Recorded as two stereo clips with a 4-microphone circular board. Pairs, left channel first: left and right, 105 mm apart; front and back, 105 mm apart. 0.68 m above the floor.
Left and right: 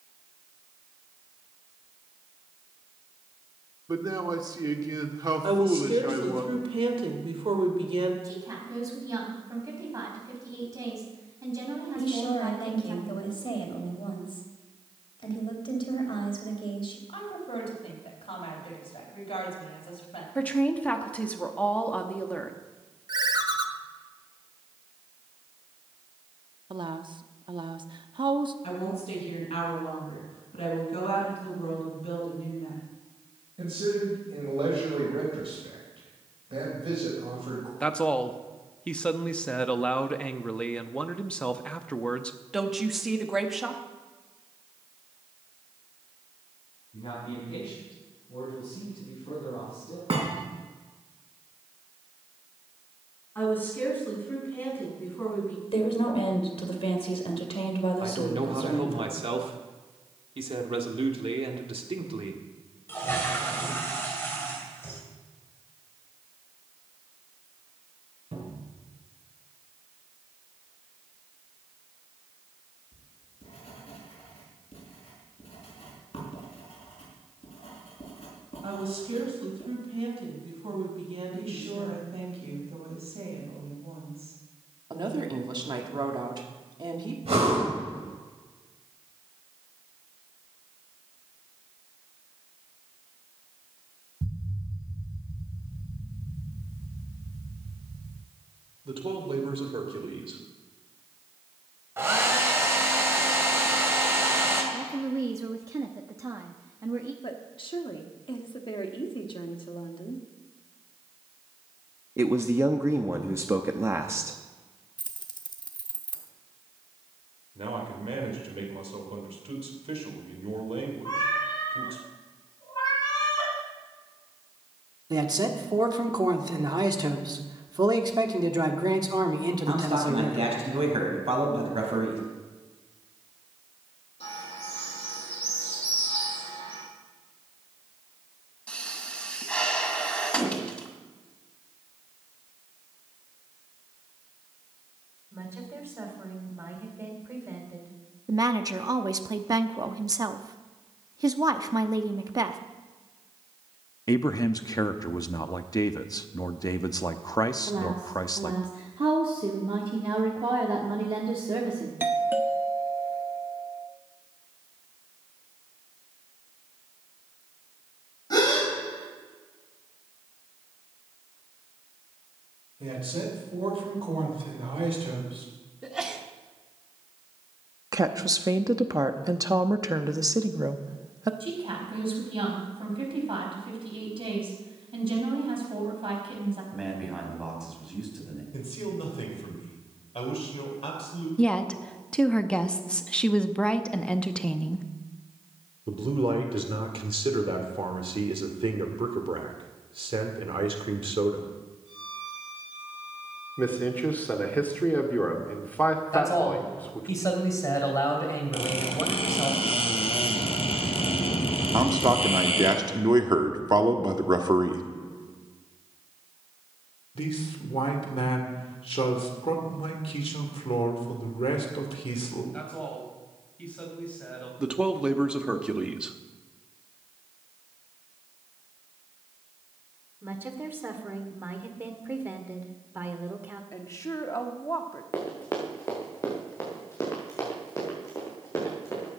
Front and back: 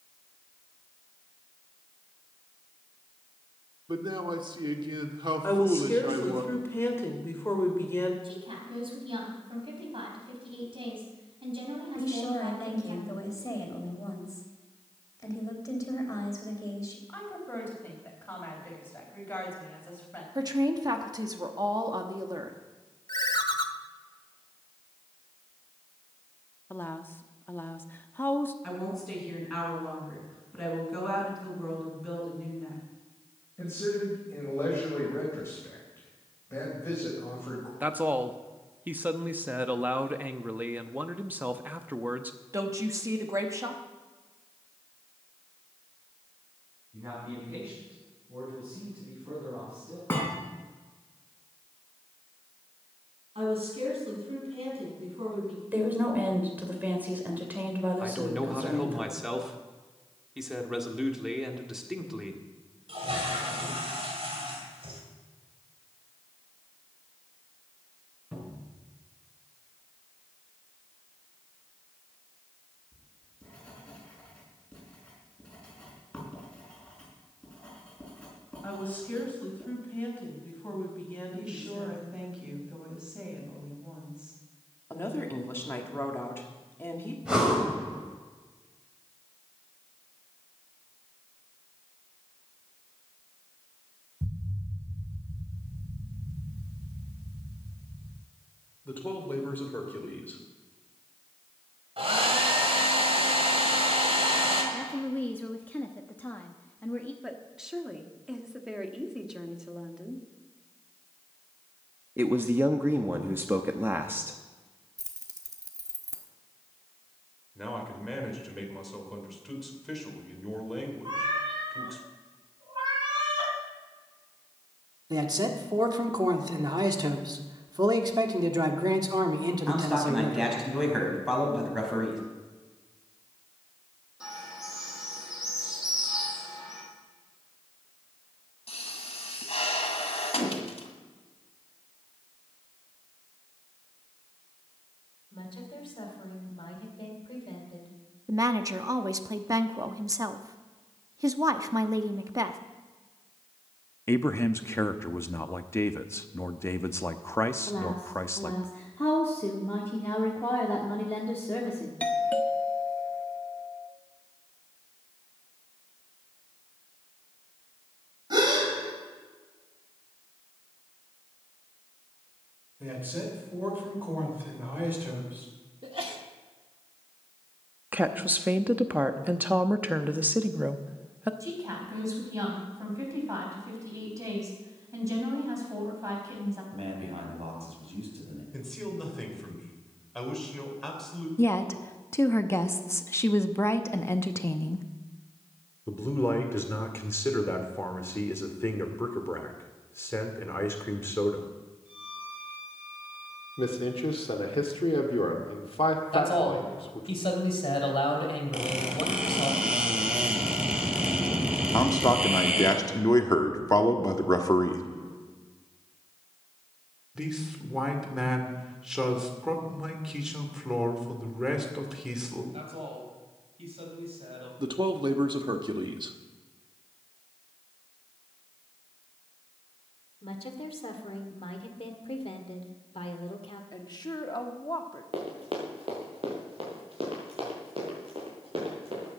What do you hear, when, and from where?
3.9 s a man speaking: 140° right, 1.2 m
5.4 s a woman speaking: 65° right, 1.9 m
8.2 s a woman speaking: 145° right, 4 m
11.9 s a woman speaking: 60° left, 3 m
17.1 s a woman speaking: 70° left, 4 m
20.4 s a woman speaking: 160° left, 1.1 m
23.1 s a ringtone: 45° right, 0.9 m
26.7 s a woman speaking: 65° right, 0.8 m
28.6 s a woman speaking: 90° left, 6 m
33.6 s a man speaking: 65° right, 3.5 m
37.8 s a man speaking: 145° left, 0.7 m
42.5 s a woman speaking: 175° right, 1.2 m
46.9 s a man speaking: 120° left, 6 m
50.1 s a thud: 65° right, 3.5 m
53.4 s a woman speaking: 160° left, 5 m
55.7 s a woman speaking: 110° left, 2.5 m
58.0 s a man speaking: 95° right, 1.7 m
62.9 s a toilet flushing: 155° left, 3 m
68.3 s a cupboard door: 100° right, 5 m
72.9 s writing: 80° left, 5 m
78.6 s a woman speaking: 70° right, 4 m
81.3 s a woman speaking: 100° right, 4 m
84.9 s a woman speaking: 60° right, 1.7 m
87.2 s breathing: 100° right, 4.5 m
94.2 s an explosion: 165° right, 0.5 m
98.8 s a man speaking: 70° right, 3 m
102.0 s a hair dryer: 155° right, 2 m
104.7 s a woman speaking: 60° right, 0.8 m
107.2 s a woman speaking: 100° left, 1.3 m
112.2 s a man speaking: 130° right, 0.7 m
115.0 s keys jangling: 125° left, 1.2 m
117.5 s a man speaking: 90° right, 3 m
121.0 s a cat meowing: 140° left, 3 m
125.1 s a man speaking: 135° right, 1.3 m
129.7 s a man speaking: 95° right, 4 m
134.2 s a bird: 100° left, 7.5 m
138.7 s a pop: 10° left, 1.9 m
145.3 s a woman speaking: 25° right, 3 m
148.3 s a woman speaking: 135° right, 0.7 m
154.1 s a man speaking: 55° left, 0.6 m
157.7 s a woman speaking: 65° right, 1.5 m
162.0 s a doorbell: 55° right, 1.0 m
168.3 s a gasp: 135° left, 4 m
172.8 s a man speaking: 110° right, 3.5 m
175.8 s a sneeze: 170° right, 1.9 m
177.9 s a woman speaking: 115° right, 0.7 m
181.4 s a woman speaking: 120° right, 4 m
186.7 s a man speaking: 175° right, 4 m
188.5 s a man speaking: 85° left, 3 m
191.4 s a woman speaking: 25° left, 0.7 m
195.9 s a man speaking: 65° right, 1.6 m
201.8 s a violin: 105° left, 7.5 m
203.6 s a man speaking: 20° left, 1.6 m
206.1 s a man speaking: 30° left, 2.5 m
208.5 s a squeak: 100° left, 1.6 m
211.7 s a man speaking: 50° right, 1.1 m
217.2 s a man speaking: 95° left, 2 m
222.5 s a man speaking: 165° left, 4 m
224.6 s a man speaking: 170° right, 1.0 m
230.2 s a woman speaking: 20° right, 1.6 m
233.7 s a woman speaking: 40° left, 1.3 m
235.1 s running footsteps: 155° left, 3 m; by 239.2 s 150° left, 6.5 m